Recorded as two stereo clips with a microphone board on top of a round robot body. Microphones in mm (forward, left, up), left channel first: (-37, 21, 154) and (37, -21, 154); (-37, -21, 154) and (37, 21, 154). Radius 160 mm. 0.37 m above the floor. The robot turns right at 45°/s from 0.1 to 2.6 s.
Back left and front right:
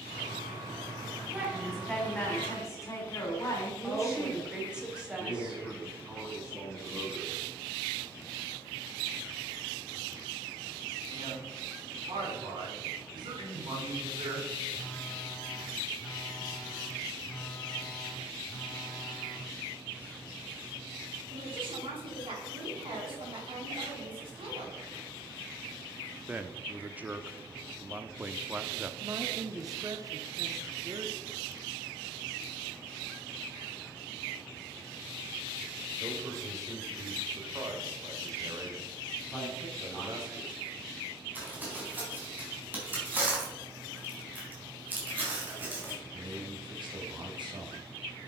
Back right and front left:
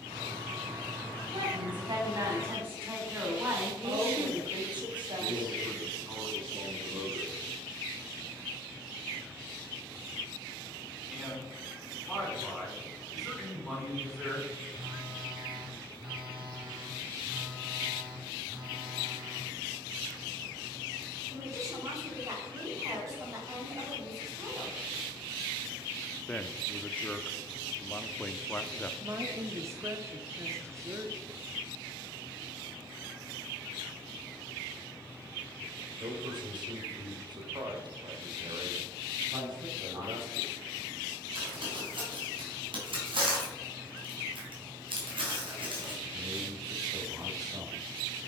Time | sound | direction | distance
1.3 | a woman speaking | 40° left | 3.5 m
3.8 | a woman speaking | 50° left | 3 m
5.2 | a man speaking | 25° left | 6 m
11.1 | a man speaking | 55° right | 5 m
14.7 | a phone buzzing | 60° left | 3 m
21.3 | a woman speaking | 20° right | 5 m
26.3 | a man speaking | 90° right | 1.0 m
29.0 | a woman speaking | 10° right | 1.2 m
36.0 | a man speaking | 15° left | 2.5 m
39.2 | a man speaking | 55° left | 5.5 m
41.4 | crumpling | 40° left | 4 m
46.1 | a man speaking | 5° right | 3.5 m